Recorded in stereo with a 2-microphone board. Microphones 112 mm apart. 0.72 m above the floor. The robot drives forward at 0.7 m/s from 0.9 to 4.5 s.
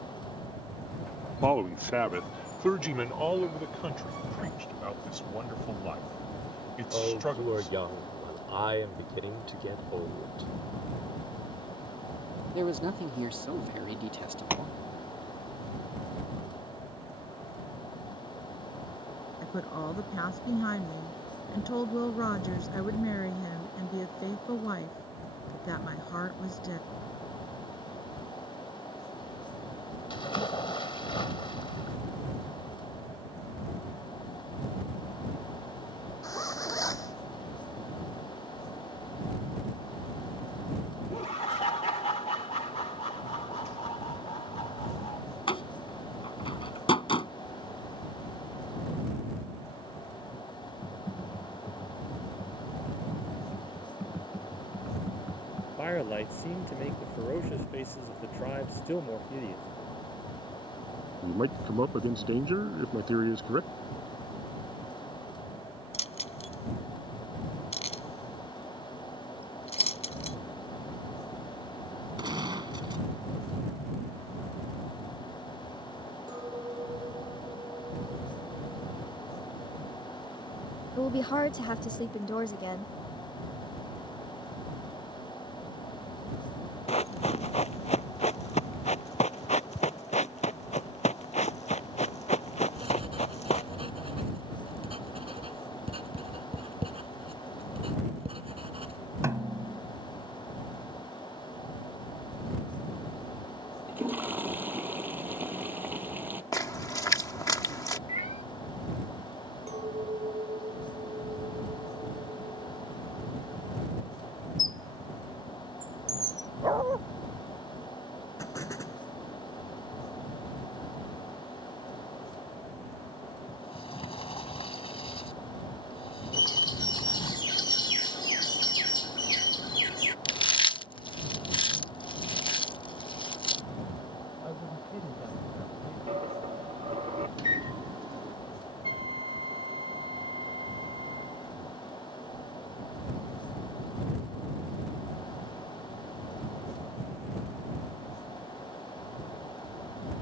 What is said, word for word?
Following Sabbath, clergymen all over the country preached about this wonderful life. Its oh, struggles. You are young, while I am beginning to get old. There was nothing here so very detestable. I put all the past behind me and told Will Rogers I would marry him and be a faithful wife, but that my heart was dead. Firelight seemed to make the ferocious faces of the tribe still more hideous. We might come up against danger if my theory is correct. It will be hard to have to sleep indoors again.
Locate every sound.
1.4 s a man speaking: 20° right (ahead or behind); by 7.7 s 5° right (ahead or behind)
6.9 s a man speaking: 45° right (ahead or behind)
12.5 s a man speaking: 50° right (ahead or behind)
14.5 s tapping: 15° right (ahead or behind)
19.4 s a woman speaking: 35° left (ahead or behind)
30.1 s a splash: 50° left (ahead or behind)
36.2 s a zipper: 30° left (ahead or behind)
41.1 s laughter: 70° left (ahead or behind)
45.5 s a door slam: 50° left (ahead or behind)
50.8 s typing on a keyboard: 15° right (ahead or behind)
55.8 s a man speaking: 20° left (ahead or behind)
61.2 s a man speaking: 45° right (ahead or behind)
65.9 s keys jangling: 70° left (ahead or behind)
72.2 s a gunshot: 45° right (ahead or behind)
76.3 s a clink: 35° right (ahead or behind)
81.0 s a woman speaking: 40° left (ahead or behind)
86.9 s running footsteps: 70° left (ahead or behind)
92.8 s writing: 60° right (ahead or behind)
99.2 s a snare drum: 25° right (ahead or behind)
103.9 s a toilet flushing: 20° right (ahead or behind)
106.5 s a splash: 30° left (ahead or behind)
108.1 s a cat meowing: 80° left
109.7 s a clink: 75° right (ahead or behind)
114.6 s a squeak: 35° right (ahead or behind)
116.6 s a dog barking: 30° right (ahead or behind)
118.4 s an explosion: 30° left (ahead or behind)
123.5 s a sliding door: 55° left (ahead or behind)
126.3 s a bird: 40° left (ahead or behind)
130.2 s chewing: 50° left (ahead or behind)
134.4 s a woman speaking: centre (ahead or behind)
136.1 s a dropped coin: 65° right (ahead or behind)
137.4 s a microwave: 45° right (ahead or behind)
138.8 s a flute: 55° right (ahead or behind)